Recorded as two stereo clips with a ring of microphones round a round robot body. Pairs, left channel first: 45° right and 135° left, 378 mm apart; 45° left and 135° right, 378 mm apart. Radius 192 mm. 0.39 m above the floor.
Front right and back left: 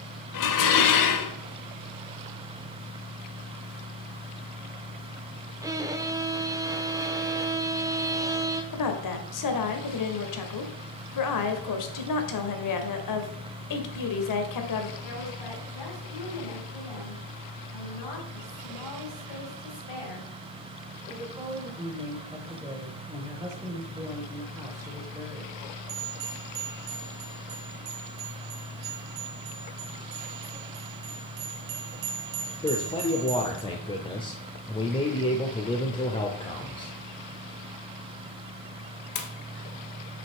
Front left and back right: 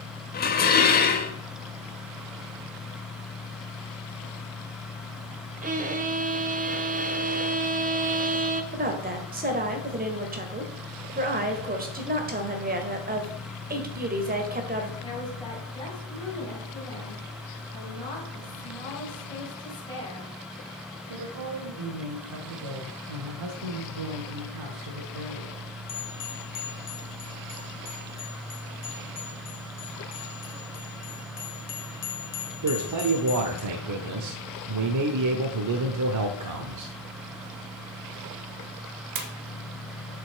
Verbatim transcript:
About that, said I, with an inward chuckle, for I, of course, did not tell Henrietta of eight beauties I had kept out of There is plenty of water, thank goodness. We may be able to live until help comes.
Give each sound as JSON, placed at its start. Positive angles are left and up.
{"t": 0.3, "sound": "dishes clattering", "azimuth_deg": -20, "distance_m": 1.1}
{"t": 5.6, "sound": "a violin", "azimuth_deg": -160, "distance_m": 0.8}
{"t": 8.7, "sound": "a woman speaking", "azimuth_deg": -70, "distance_m": 1.7}
{"t": 15.0, "sound": "a woman speaking", "azimuth_deg": -35, "distance_m": 3.5}
{"t": 21.1, "sound": "a woman speaking", "azimuth_deg": -145, "distance_m": 1.4}
{"t": 25.9, "sound": "a bell", "azimuth_deg": 100, "distance_m": 1.5}
{"t": 32.6, "sound": "a man speaking", "azimuth_deg": -120, "distance_m": 1.0}
{"t": 39.1, "sound": "a splash", "azimuth_deg": -95, "distance_m": 1.5}